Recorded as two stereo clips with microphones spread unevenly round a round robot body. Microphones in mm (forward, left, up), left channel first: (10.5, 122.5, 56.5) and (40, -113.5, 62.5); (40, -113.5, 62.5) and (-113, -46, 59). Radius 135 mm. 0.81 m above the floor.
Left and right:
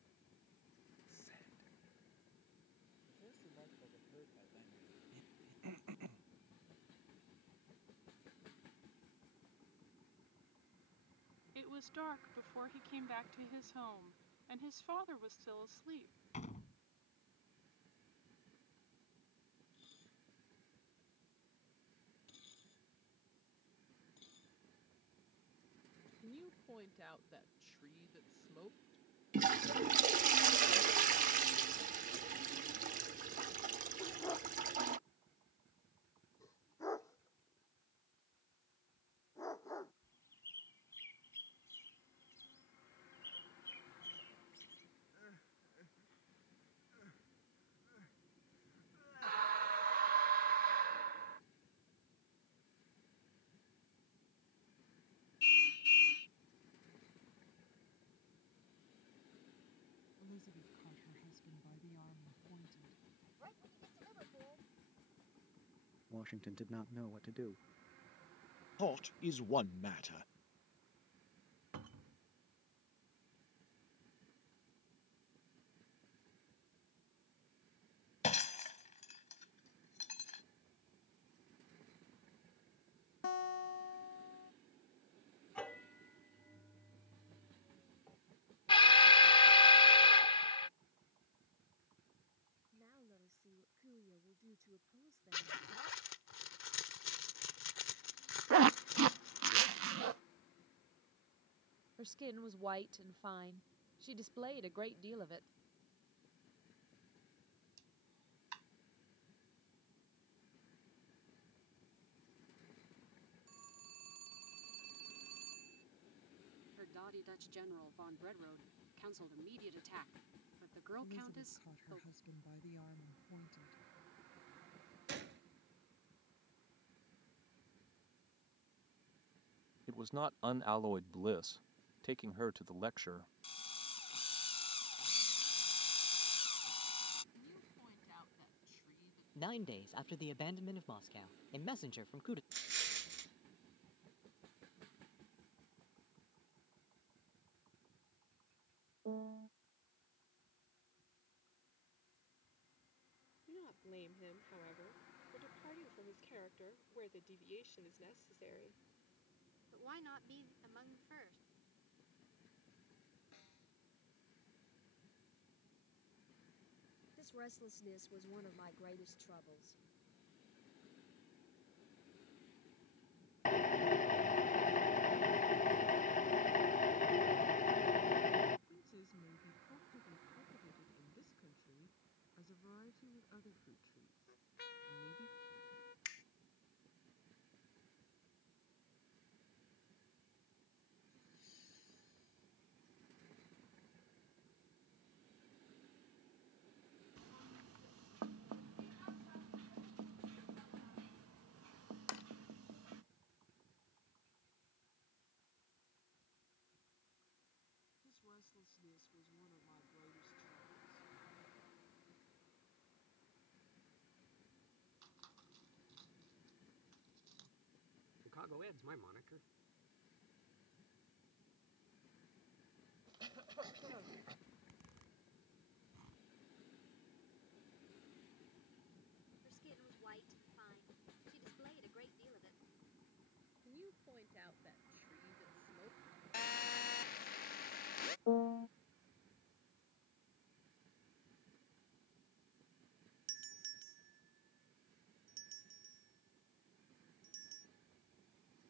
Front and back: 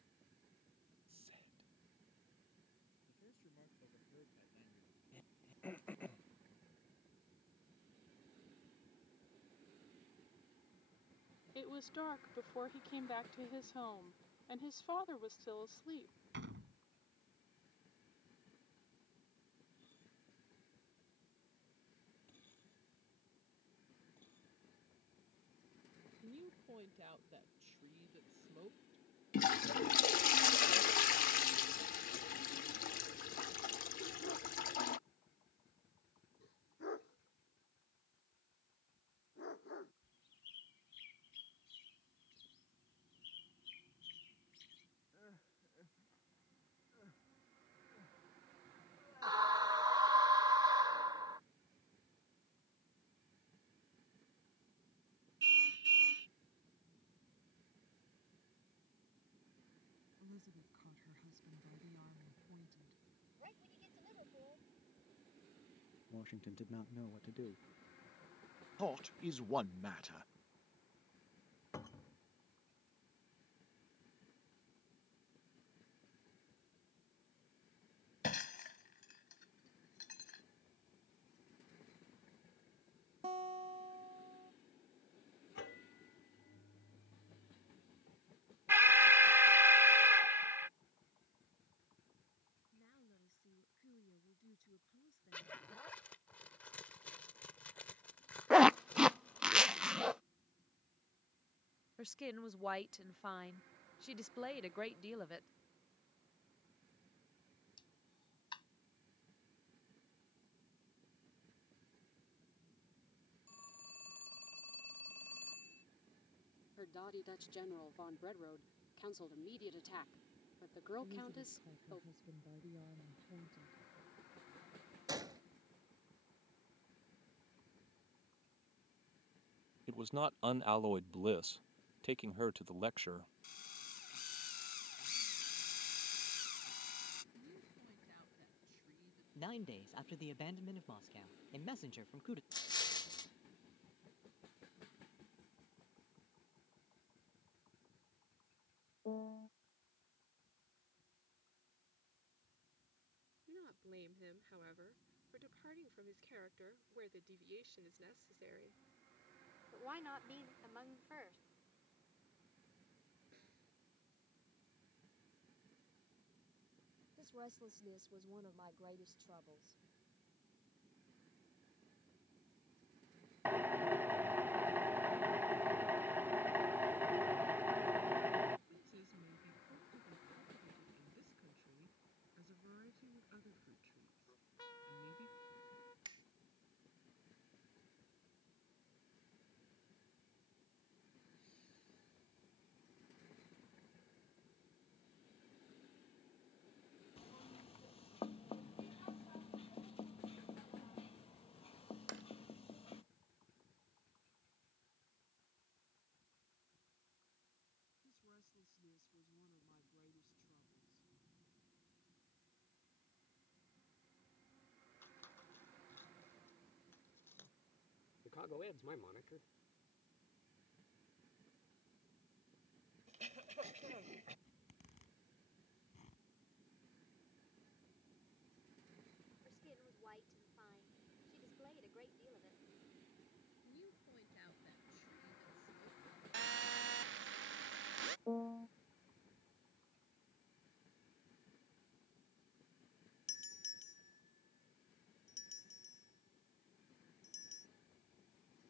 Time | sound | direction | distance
1.1 | whispering | 170° left | ?
3.1 | a man speaking | 20° left | ?
5.1 | throat clearing | 105° right | ?
11.6 | a woman speaking | 85° right | ?
16.3 | a door slam | 160° left | ?
19.7 | dishes clattering | 60° left | ?
26.2 | a woman speaking | 175° right | ?
29.3 | a toilet flushing | 35° right | ?
34.0 | a dog barking | 20° left | ?
40.0 | a bird | 20° left | ?
45.1 | crying | 55° left | ?
49.2 | a scream | 135° right | ?
55.4 | a car horn | 150° left | ?
60.2 | a woman speaking | 155° left | ?
63.4 | a woman speaking | 160° right | ?
66.1 | a man speaking | 5° left | ?
68.8 | a man speaking | 75° left | ?
71.7 | a cupboard door | 95° right | ?
78.2 | breaking glass | 35° left | ?
83.2 | a guitar | 105° left | ?
85.5 | a bell | 10° left | ?
88.7 | an alarm | 105° left | ?
92.7 | a woman speaking | 5° right | ?
95.3 | a zipper | 60° left | ?
98.5 | a zipper | 120° right | ?
102.0 | a woman speaking | 125° right | ?
107.8 | a pop | 85° right | ?
113.5 | a phone ringing | 100° right | ?
116.8 | a woman speaking | 85° right | ?
121.0 | a woman speaking | 80° left | ?
125.1 | a gunshot | 135° right | ?
129.9 | a man speaking | 155° right | ?
133.4 | a drill | 30° left | ?
137.3 | a woman speaking | 105° left | ?
139.3 | a man speaking | 30° left | ?
142.5 | an explosion | 80° right | ?
149.1 | a piano | 40° right | ?
153.5 | a woman speaking | 160° left | ?
159.7 | a woman speaking | 125° right | ?
163.3 | a snare drum | 110° left | ?
167.2 | a woman speaking | 105° left | ?
173.4 | a drill | 90° left | ?
178.7 | a woman speaking | 175° left | ?
184.3 | a trumpet | 50° left | ?
186.1 | a finger snap | 95° left | ?
191.1 | laughter | 60° left | ?
197.2 | knocking | 80° right | ?
202.1 | tapping | 125° left | ?
208.0 | a woman speaking | 30° left | ?
215.0 | a squeak | 100° right | ?
218.2 | a man speaking | 75° right | ?
223.1 | throat clearing | 155° right | ?
224.4 | a zipper | 70° right | ?
229.4 | a woman speaking | 65° left | ?
233.7 | a woman speaking | straight ahead | ?
236.3 | a phone buzzing | 155° left | ?
238.3 | a piano | 70° left | ?
243.3 | a doorbell | 70° right | ?